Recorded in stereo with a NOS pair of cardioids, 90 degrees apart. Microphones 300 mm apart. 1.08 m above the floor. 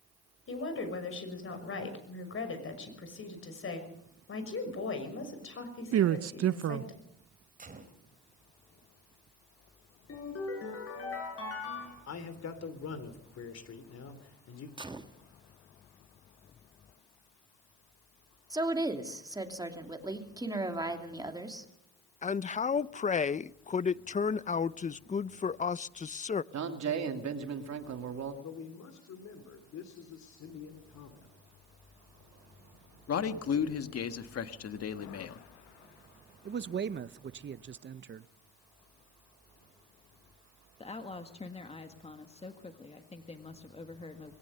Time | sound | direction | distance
0.5 | a woman speaking | 45° left | 6 m
5.9 | a woman speaking | 55° right | 0.6 m
7.6 | a gunshot | 25° right | 3.5 m
10.1 | a ringtone | 50° left | 8 m
12.1 | a man speaking | 55° left | 3.5 m
14.8 | a gunshot | 15° right | 1.4 m
18.5 | a woman speaking | 15° right | 3 m
22.2 | a man speaking | 25° left | 0.6 m
26.5 | a man speaking | 60° right | 2.5 m
28.4 | a man speaking | 60° left | 2.5 m
33.1 | a man speaking | 50° left | 1.7 m
36.5 | a man speaking | 35° right | 0.7 m
40.8 | a woman speaking | 20° left | 1.7 m